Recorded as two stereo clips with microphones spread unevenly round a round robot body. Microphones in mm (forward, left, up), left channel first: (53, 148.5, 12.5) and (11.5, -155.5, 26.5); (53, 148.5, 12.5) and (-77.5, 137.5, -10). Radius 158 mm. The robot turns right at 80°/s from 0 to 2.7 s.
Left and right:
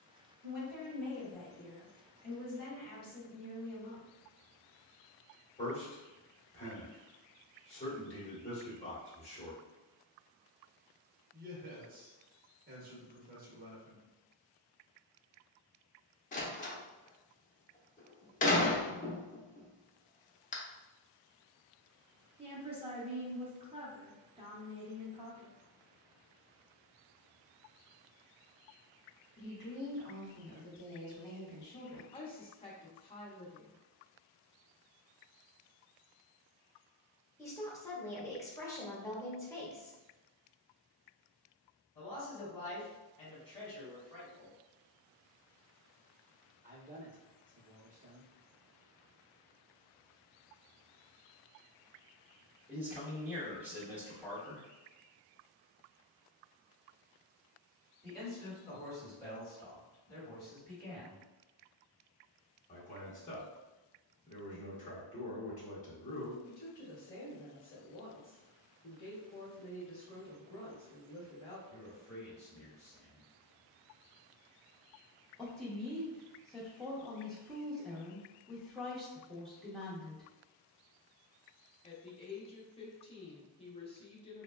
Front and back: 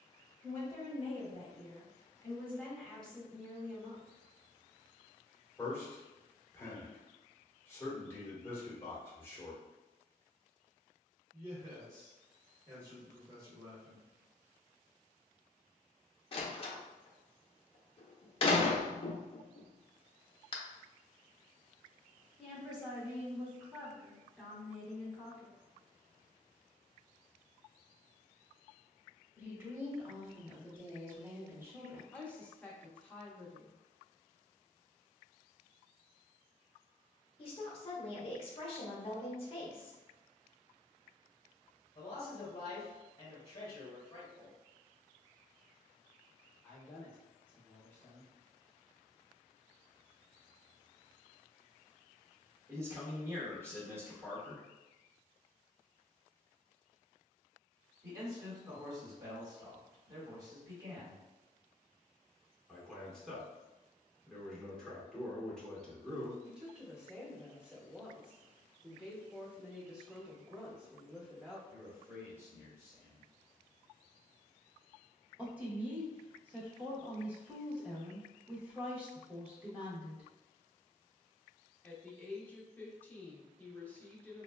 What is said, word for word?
He went there in May of that year and was then absent nearly a month. First, panic. Certainty the biscuit box was short. Yes, answered the professor, laughing. The Empress Irene was clever, dominating and popular. But he dreamed often of the day when they had been children. I suspect it's high living. He stopped suddenly at the expression on Belvane's face. The losses of life and of treasure were frightful. I've done it, said Wolverstone. It is coming nearer, said Mister Parker. The instant the horses' bells stopped, their voices began. I glanced up. There was no trapdoor which led to the roof. He took to the sand-baths at once, and gave forth many disgruntled grunts when lifted out. You're afraid, sneered Sam. Octavie set forth on his fool's errand with thrice the force demanded. At the age of fifteen, he received in a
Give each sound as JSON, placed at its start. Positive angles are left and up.
{"t": 0.4, "sound": "a woman speaking", "azimuth_deg": -80, "distance_m": 1.4}
{"t": 5.6, "sound": "a man speaking", "azimuth_deg": 75, "distance_m": 1.3}
{"t": 11.3, "sound": "a man speaking", "azimuth_deg": -145, "distance_m": 0.9}
{"t": 16.3, "sound": "a door slam", "azimuth_deg": 35, "distance_m": 0.6}
{"t": 22.4, "sound": "a woman speaking", "azimuth_deg": -140, "distance_m": 0.7}
{"t": 29.4, "sound": "a woman speaking", "azimuth_deg": 125, "distance_m": 1.3}
{"t": 32.1, "sound": "a woman speaking", "azimuth_deg": 100, "distance_m": 0.8}
{"t": 37.4, "sound": "a woman speaking", "azimuth_deg": 15, "distance_m": 0.9}
{"t": 42.0, "sound": "a man speaking", "azimuth_deg": 40, "distance_m": 1.4}
{"t": 46.6, "sound": "a man speaking", "azimuth_deg": -85, "distance_m": 0.8}
{"t": 52.7, "sound": "a man speaking", "azimuth_deg": 180, "distance_m": 0.9}
{"t": 58.0, "sound": "a man speaking", "azimuth_deg": 155, "distance_m": 1.6}
{"t": 62.7, "sound": "a man speaking", "azimuth_deg": 105, "distance_m": 1.2}
{"t": 66.4, "sound": "a woman speaking", "azimuth_deg": 115, "distance_m": 1.1}
{"t": 71.7, "sound": "a man speaking", "azimuth_deg": 135, "distance_m": 1.6}
{"t": 75.4, "sound": "a woman speaking", "azimuth_deg": 160, "distance_m": 0.8}
{"t": 81.8, "sound": "a woman speaking", "azimuth_deg": 90, "distance_m": 0.7}